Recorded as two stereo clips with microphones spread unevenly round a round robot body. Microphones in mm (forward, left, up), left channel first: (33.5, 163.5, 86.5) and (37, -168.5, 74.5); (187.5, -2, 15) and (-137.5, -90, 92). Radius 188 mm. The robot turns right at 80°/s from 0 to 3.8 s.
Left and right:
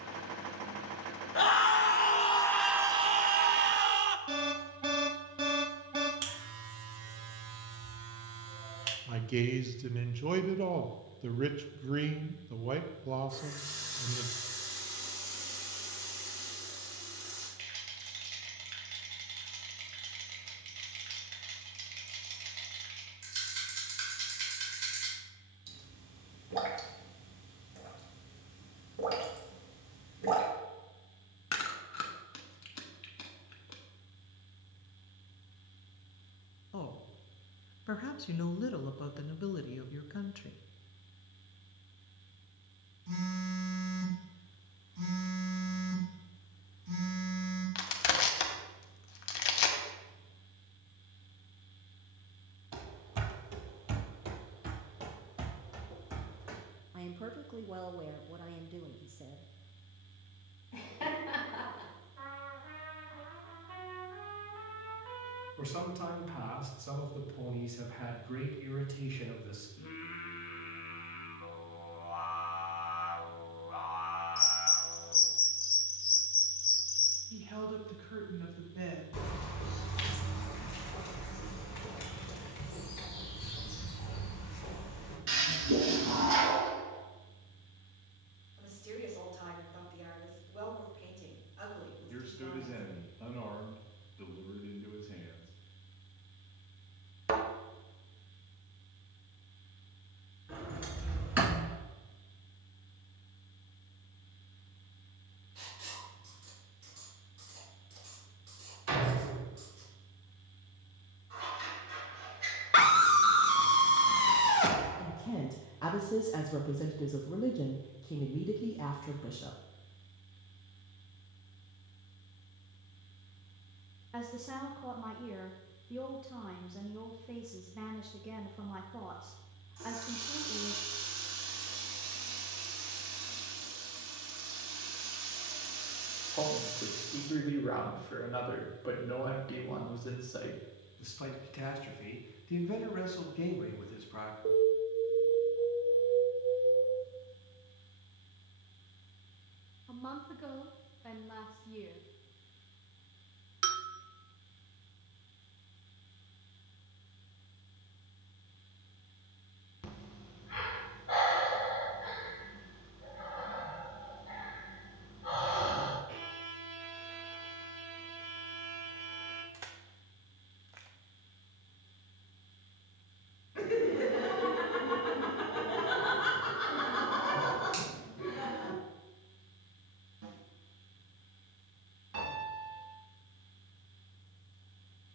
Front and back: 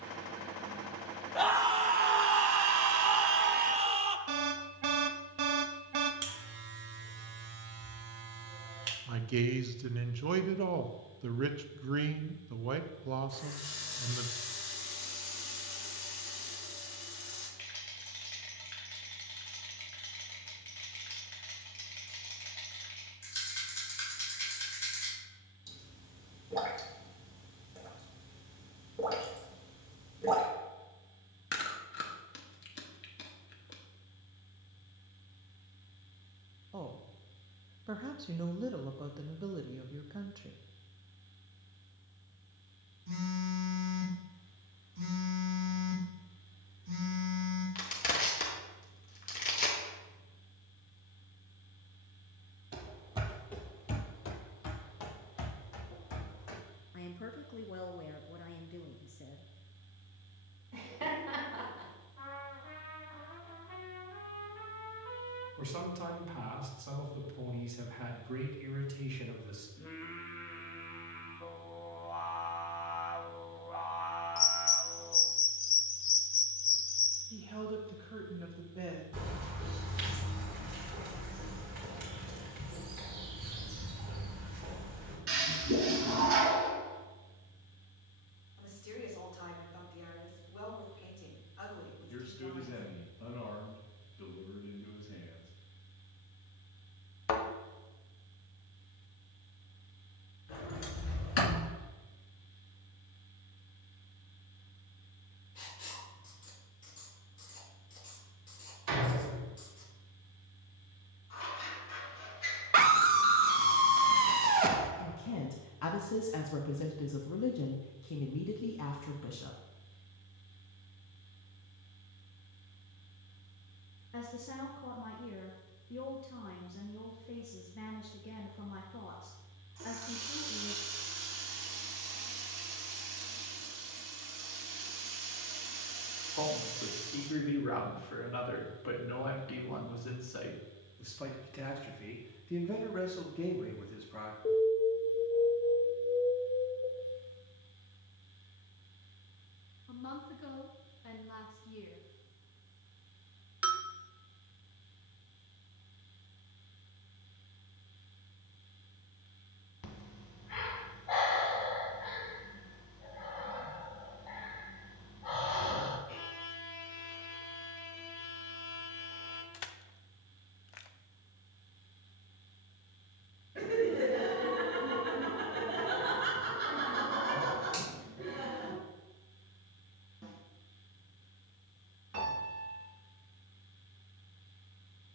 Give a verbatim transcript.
I gazed and enjoyed it all, the rich green, the white blossoms, and the Oh, perhaps you know little about the nobility of your country. I am perfectly well aware of what I am doing, he said. For some time past, some of the ponies have had great irritation of this. He held up the curtain of the bed. A mysterious old-timer, thought the artist, well worth painting, ugly, with Here deep stood lines. His enemy, unarmed, delivered into his hands. In Kent, abbesses as representatives of religion came immediately after bishop. As the sound caught my ear, the old times and the old faces vanished again from my thoughts, as completely as... Holmes looked eagerly round for another, but no empty one was in sight. Despite the catastrophe, the inventor wrestled gamely with his problem. A month ago and last year.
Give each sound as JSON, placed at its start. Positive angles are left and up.
{"t": 1.4, "sound": "a scream", "azimuth_deg": 80, "distance_m": 0.5}
{"t": 4.3, "sound": "an alarm", "azimuth_deg": -160, "distance_m": 0.7}
{"t": 6.2, "sound": "a buzzer", "azimuth_deg": -115, "distance_m": 0.7}
{"t": 9.1, "sound": "a man speaking", "azimuth_deg": -135, "distance_m": 0.6}
{"t": 13.3, "sound": "a running tap", "azimuth_deg": 10, "distance_m": 1.7}
{"t": 17.6, "sound": "a rattle", "azimuth_deg": -70, "distance_m": 1.7}
{"t": 23.2, "sound": "a rattle", "azimuth_deg": -65, "distance_m": 3.0}
{"t": 25.7, "sound": "a pop", "azimuth_deg": -80, "distance_m": 2.0}
{"t": 31.5, "sound": "chewing", "azimuth_deg": 60, "distance_m": 1.0}
{"t": 36.7, "sound": "a woman speaking", "azimuth_deg": 105, "distance_m": 0.6}
{"t": 43.1, "sound": "a phone buzzing", "azimuth_deg": -110, "distance_m": 3.5}
{"t": 47.8, "sound": "crushing", "azimuth_deg": 85, "distance_m": 0.7}
{"t": 52.7, "sound": "running footsteps", "azimuth_deg": -125, "distance_m": 1.1}
{"t": 56.9, "sound": "a woman speaking", "azimuth_deg": -20, "distance_m": 0.6}
{"t": 60.7, "sound": "laughter", "azimuth_deg": 130, "distance_m": 1.9}
{"t": 62.2, "sound": "a trumpet", "azimuth_deg": -85, "distance_m": 3.5}
{"t": 65.6, "sound": "a man speaking", "azimuth_deg": -140, "distance_m": 1.6}
{"t": 69.8, "sound": "singing", "azimuth_deg": 85, "distance_m": 0.9}
{"t": 74.4, "sound": "a bird", "azimuth_deg": 40, "distance_m": 1.0}
{"t": 77.3, "sound": "a woman speaking", "azimuth_deg": -85, "distance_m": 2.0}
{"t": 79.1, "sound": "a bird", "azimuth_deg": 130, "distance_m": 1.6}
{"t": 85.3, "sound": "a toilet flushing", "azimuth_deg": -120, "distance_m": 1.8}
{"t": 88.6, "sound": "a woman speaking", "azimuth_deg": -20, "distance_m": 3.5}
{"t": 92.1, "sound": "a man speaking", "azimuth_deg": -5, "distance_m": 1.5}
{"t": 97.3, "sound": "a thud", "azimuth_deg": -25, "distance_m": 1.1}
{"t": 100.5, "sound": "a sliding door", "azimuth_deg": -5, "distance_m": 2.5}
{"t": 105.5, "sound": "writing", "azimuth_deg": -45, "distance_m": 3.0}
{"t": 108.9, "sound": "a door slam", "azimuth_deg": -135, "distance_m": 1.6}
{"t": 111.3, "sound": "scissors", "azimuth_deg": -30, "distance_m": 3.0}
{"t": 112.7, "sound": "a scream", "azimuth_deg": 125, "distance_m": 1.1}
{"t": 115.0, "sound": "a woman speaking", "azimuth_deg": 10, "distance_m": 0.8}
{"t": 124.1, "sound": "a woman speaking", "azimuth_deg": -5, "distance_m": 1.1}
{"t": 129.8, "sound": "a running tap", "azimuth_deg": -130, "distance_m": 1.3}
{"t": 136.3, "sound": "a man speaking", "azimuth_deg": 15, "distance_m": 1.8}
{"t": 141.0, "sound": "a man speaking", "azimuth_deg": 85, "distance_m": 1.1}
{"t": 144.4, "sound": "an alarm", "azimuth_deg": -50, "distance_m": 1.5}
{"t": 149.9, "sound": "a woman speaking", "azimuth_deg": 5, "distance_m": 0.8}
{"t": 153.6, "sound": "a bell", "azimuth_deg": -70, "distance_m": 0.6}
{"t": 159.8, "sound": "breathing", "azimuth_deg": 40, "distance_m": 1.6}
{"t": 166.1, "sound": "a violin", "azimuth_deg": -30, "distance_m": 0.8}
{"t": 169.5, "sound": "crushing", "azimuth_deg": -5, "distance_m": 0.5}
{"t": 173.6, "sound": "laughter", "azimuth_deg": 130, "distance_m": 2.0}
{"t": 177.7, "sound": "a finger snap", "azimuth_deg": -85, "distance_m": 3.0}
{"t": 180.2, "sound": "a snare drum", "azimuth_deg": -75, "distance_m": 2.5}
{"t": 182.1, "sound": "a piano", "azimuth_deg": -115, "distance_m": 3.5}